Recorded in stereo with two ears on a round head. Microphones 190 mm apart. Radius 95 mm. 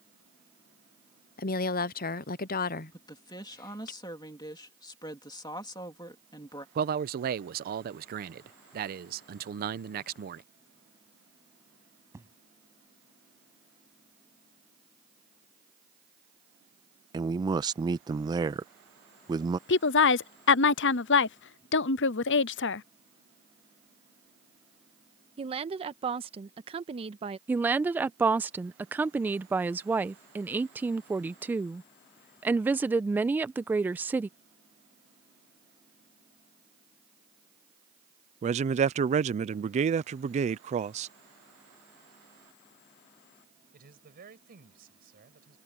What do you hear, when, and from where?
1.4 s a woman speaking: 45° left (ahead or behind)
2.9 s a woman speaking: 20° left (ahead or behind)
6.8 s a man speaking: 45° right (ahead or behind)
12.1 s an explosion: 15° right (ahead or behind)
17.1 s a man speaking: 20° right (ahead or behind)
19.7 s a woman speaking: 60° left (ahead or behind)
25.4 s a woman speaking: 25° right (ahead or behind)
27.5 s a woman speaking: 10° right (ahead or behind)
38.4 s a man speaking: 35° right (ahead or behind)
43.7 s a man speaking: 45° right (ahead or behind)